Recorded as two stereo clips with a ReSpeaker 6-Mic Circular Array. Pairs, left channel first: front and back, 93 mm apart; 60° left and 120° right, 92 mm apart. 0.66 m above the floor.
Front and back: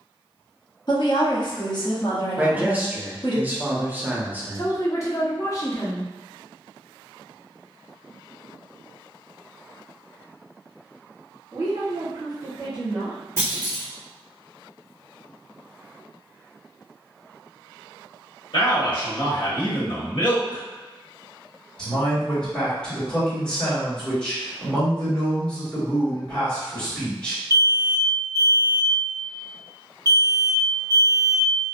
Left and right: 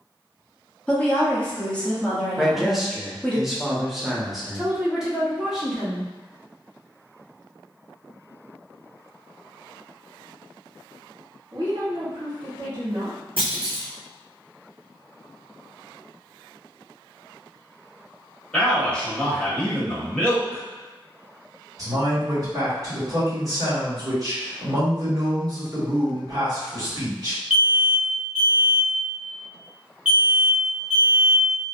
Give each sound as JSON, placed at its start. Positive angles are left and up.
{"t": 0.9, "sound": "a woman speaking", "azimuth_deg": -15, "distance_m": 0.9}
{"t": 2.4, "sound": "a man speaking", "azimuth_deg": 150, "distance_m": 0.6}
{"t": 4.5, "sound": "a woman speaking", "azimuth_deg": -40, "distance_m": 0.9}
{"t": 11.5, "sound": "a woman speaking", "azimuth_deg": -120, "distance_m": 1.0}
{"t": 13.4, "sound": "a clunk", "azimuth_deg": -115, "distance_m": 1.3}
{"t": 18.5, "sound": "a man speaking", "azimuth_deg": -20, "distance_m": 1.2}
{"t": 21.8, "sound": "a man speaking", "azimuth_deg": -75, "distance_m": 1.6}
{"t": 27.5, "sound": "an alarm", "azimuth_deg": -45, "distance_m": 1.2}